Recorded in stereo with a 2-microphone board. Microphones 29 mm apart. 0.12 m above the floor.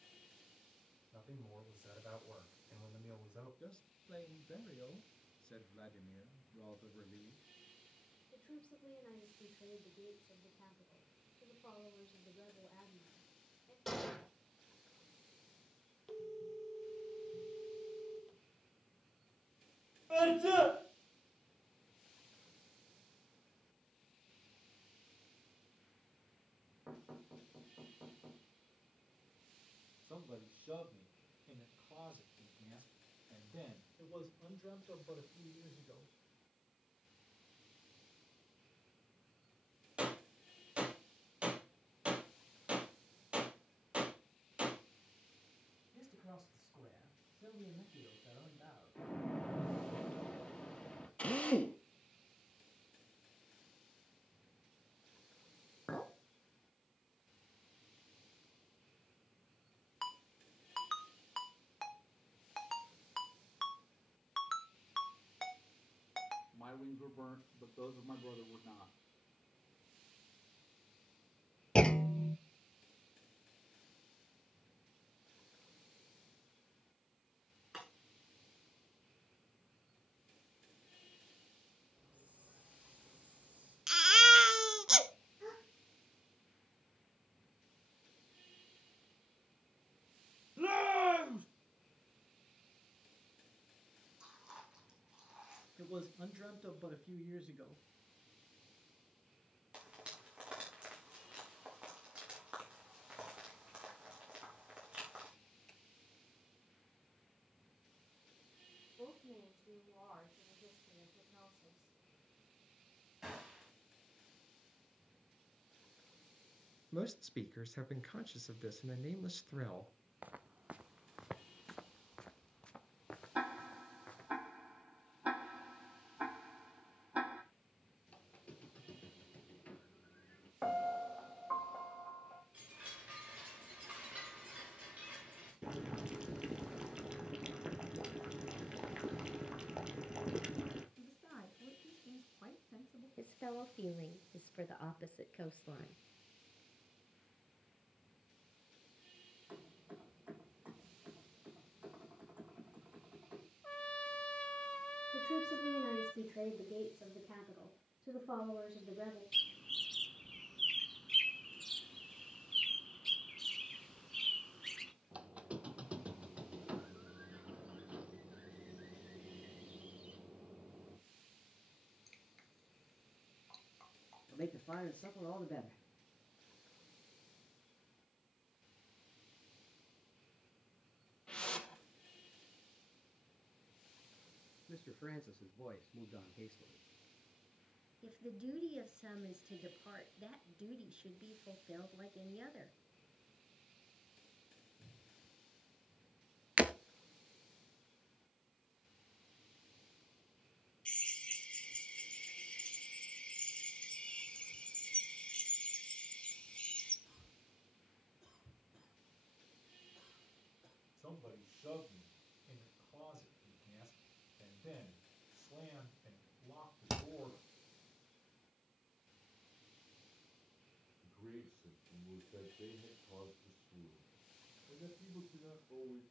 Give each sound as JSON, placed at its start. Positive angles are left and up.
{"t": 1.1, "sound": "a man speaking", "side_deg": -35, "distance_m": 7.5}
{"t": 3.6, "sound": "a man speaking", "side_deg": 30, "distance_m": 2.0}
{"t": 8.3, "sound": "a woman speaking", "side_deg": 45, "distance_m": 4.0}
{"t": 13.9, "sound": "a gunshot", "side_deg": 5, "distance_m": 3.5}
{"t": 16.1, "sound": "a phone ringing", "side_deg": 10, "distance_m": 2.5}
{"t": 20.1, "sound": "a scream", "side_deg": -30, "distance_m": 5.5}
{"t": 26.9, "sound": "knocking", "side_deg": -45, "distance_m": 8.5}
{"t": 30.0, "sound": "a man speaking", "side_deg": -60, "distance_m": 4.5}
{"t": 34.0, "sound": "a man speaking", "side_deg": 5, "distance_m": 5.0}
{"t": 40.0, "sound": "a gunshot", "side_deg": -40, "distance_m": 3.5}
{"t": 45.9, "sound": "a man speaking", "side_deg": -15, "distance_m": 8.0}
{"t": 49.0, "sound": "a splash", "side_deg": 30, "distance_m": 2.5}
{"t": 51.2, "sound": "a drill", "side_deg": 45, "distance_m": 2.5}
{"t": 55.9, "sound": "a clink", "side_deg": 35, "distance_m": 1.4}
{"t": 60.0, "sound": "a ringtone", "side_deg": 10, "distance_m": 0.8}
{"t": 66.5, "sound": "a man speaking", "side_deg": 40, "distance_m": 3.0}
{"t": 71.8, "sound": "a clunk", "side_deg": 35, "distance_m": 0.7}
{"t": 77.7, "sound": "breaking glass", "side_deg": -15, "distance_m": 8.0}
{"t": 82.0, "sound": "a hiss", "side_deg": -55, "distance_m": 6.0}
{"t": 83.9, "sound": "a baby crying", "side_deg": -20, "distance_m": 0.8}
{"t": 85.4, "sound": "a gasp", "side_deg": -10, "distance_m": 6.5}
{"t": 90.6, "sound": "a shout", "side_deg": -60, "distance_m": 2.5}
{"t": 94.2, "sound": "chewing", "side_deg": -30, "distance_m": 6.0}
{"t": 95.8, "sound": "a man speaking", "side_deg": -35, "distance_m": 2.0}
{"t": 99.7, "sound": "frying", "side_deg": -40, "distance_m": 6.0}
{"t": 105.7, "sound": "a finger snap", "side_deg": 15, "distance_m": 2.5}
{"t": 109.0, "sound": "a woman speaking", "side_deg": -15, "distance_m": 6.0}
{"t": 113.2, "sound": "a gunshot", "side_deg": -15, "distance_m": 7.5}
{"t": 116.9, "sound": "a man speaking", "side_deg": 5, "distance_m": 1.4}
{"t": 120.2, "sound": "footsteps", "side_deg": -70, "distance_m": 1.0}
{"t": 123.3, "sound": "ticking", "side_deg": -60, "distance_m": 2.0}
{"t": 128.1, "sound": "a squeak", "side_deg": 55, "distance_m": 1.7}
{"t": 130.6, "sound": "a piano", "side_deg": 0, "distance_m": 3.5}
{"t": 132.5, "sound": "a chime", "side_deg": -50, "distance_m": 8.0}
{"t": 135.6, "sound": "boiling", "side_deg": -30, "distance_m": 1.7}
{"t": 141.0, "sound": "a woman speaking", "side_deg": 10, "distance_m": 1.6}
{"t": 143.2, "sound": "a woman speaking", "side_deg": 55, "distance_m": 1.9}
{"t": 149.5, "sound": "keys jangling", "side_deg": -60, "distance_m": 4.5}
{"t": 153.6, "sound": "a trumpet", "side_deg": 45, "distance_m": 1.0}
{"t": 155.1, "sound": "a woman speaking", "side_deg": -25, "distance_m": 5.0}
{"t": 159.3, "sound": "a bird", "side_deg": 10, "distance_m": 0.6}
{"t": 165.1, "sound": "a squeak", "side_deg": -45, "distance_m": 0.7}
{"t": 172.1, "sound": "dripping", "side_deg": 0, "distance_m": 1.8}
{"t": 174.3, "sound": "a man speaking", "side_deg": 50, "distance_m": 2.5}
{"t": 181.3, "sound": "a whoosh", "side_deg": 35, "distance_m": 3.5}
{"t": 184.7, "sound": "a man speaking", "side_deg": 35, "distance_m": 1.6}
{"t": 188.0, "sound": "a woman speaking", "side_deg": -35, "distance_m": 1.5}
{"t": 194.8, "sound": "a cupboard door", "side_deg": -25, "distance_m": 8.0}
{"t": 196.6, "sound": "breaking glass", "side_deg": -55, "distance_m": 1.0}
{"t": 200.8, "sound": "a drill", "side_deg": 35, "distance_m": 1.0}
{"t": 207.1, "sound": "a cough", "side_deg": -20, "distance_m": 5.5}
{"t": 211.0, "sound": "a man speaking", "side_deg": -15, "distance_m": 8.0}
{"t": 216.9, "sound": "hammering", "side_deg": -10, "distance_m": 3.5}
{"t": 221.0, "sound": "a man speaking", "side_deg": -25, "distance_m": 4.0}